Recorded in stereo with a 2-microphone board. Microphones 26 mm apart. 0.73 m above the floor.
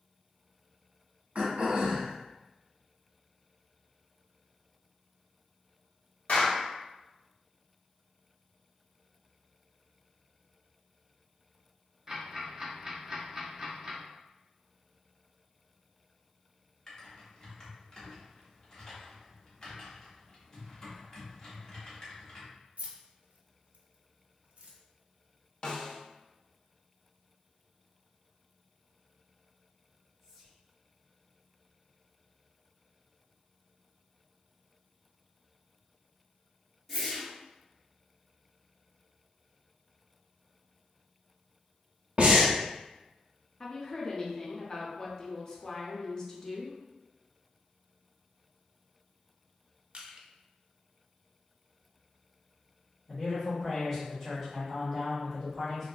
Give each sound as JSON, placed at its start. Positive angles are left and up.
{"t": 1.4, "sound": "throat clearing", "side_deg": -60, "distance_m": 1.0}
{"t": 6.3, "sound": "a clap", "side_deg": 55, "distance_m": 1.2}
{"t": 12.1, "sound": "ticking", "side_deg": -20, "distance_m": 0.8}
{"t": 16.9, "sound": "typing on a keyboard", "side_deg": 25, "distance_m": 1.0}
{"t": 22.8, "sound": "keys jangling", "side_deg": -70, "distance_m": 0.6}
{"t": 25.6, "sound": "a snare drum", "side_deg": 35, "distance_m": 0.5}
{"t": 30.2, "sound": "whispering", "side_deg": -5, "distance_m": 1.3}
{"t": 36.9, "sound": "a whoosh", "side_deg": 0, "distance_m": 1.5}
{"t": 42.2, "sound": "breathing", "side_deg": -55, "distance_m": 0.8}
{"t": 43.6, "sound": "a woman speaking", "side_deg": 25, "distance_m": 0.6}
{"t": 49.9, "sound": "crushing", "side_deg": -45, "distance_m": 0.7}
{"t": 53.1, "sound": "a man speaking", "side_deg": 5, "distance_m": 1.6}